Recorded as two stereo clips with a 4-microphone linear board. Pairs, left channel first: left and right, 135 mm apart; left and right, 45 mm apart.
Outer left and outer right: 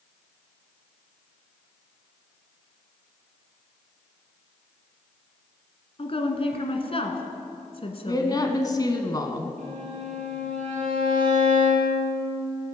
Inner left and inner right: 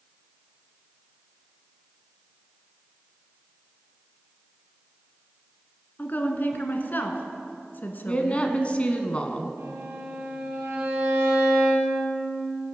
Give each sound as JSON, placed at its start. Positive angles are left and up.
{"t": 6.0, "sound": "a woman speaking", "side_deg": 45, "distance_m": 1.4}
{"t": 8.1, "sound": "a woman speaking", "side_deg": 30, "distance_m": 1.1}
{"t": 9.6, "sound": "a violin", "side_deg": -65, "distance_m": 3.5}